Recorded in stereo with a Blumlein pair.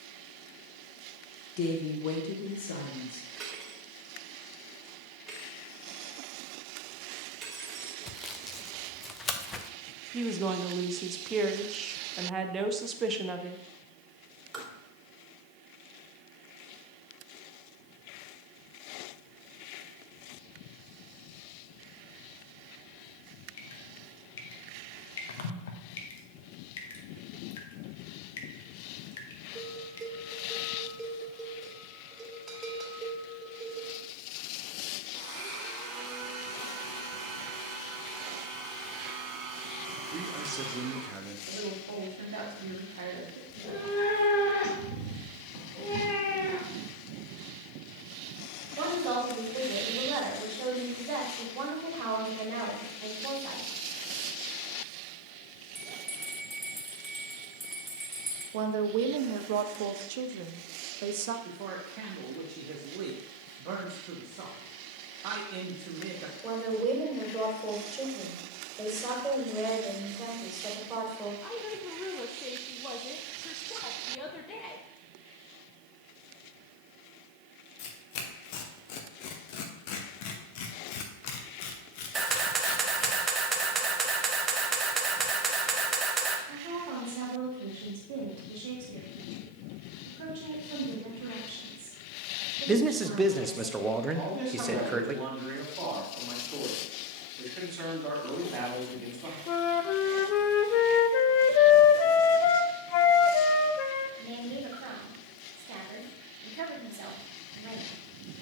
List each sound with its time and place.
1.6 s a woman speaking: 35° left, 1.4 m; by 3.3 s 70° left, 1.8 m
3.4 s cutlery clinking: 15° right, 3 m
8.1 s sawing: 20° left, 0.6 m
10.1 s a woman speaking: 20° right, 0.9 m
14.5 s tapping: 15° right, 3 m
23.6 s dripping: 55° left, 0.9 m
29.6 s a bell: 20° right, 3 m
35.1 s a blender: 35° right, 1.5 m
40.1 s a man speaking: 25° right, 1.2 m
41.5 s a woman speaking: 65° right, 1.4 m
43.5 s a cat meowing: 45° left, 2 m
48.8 s a woman speaking: 45° right, 2.5 m
55.8 s a bell: straight ahead, 1.8 m
58.5 s a woman speaking: 50° right, 0.7 m
61.5 s a man speaking: 45° right, 1.4 m
66.4 s a woman speaking: 15° right, 3 m
71.4 s a woman speaking: 25° left, 0.9 m
77.8 s tearing paper: 45° left, 0.9 m
82.1 s a camera shutter: 20° right, 1.0 m
86.5 s a woman speaking: 55° right, 1.8 m
92.7 s a man speaking: 15° right, 0.8 m
94.2 s a man speaking: 30° right, 3 m
99.5 s a flute: 45° left, 0.6 m
104.2 s a woman speaking: 50° right, 1.7 m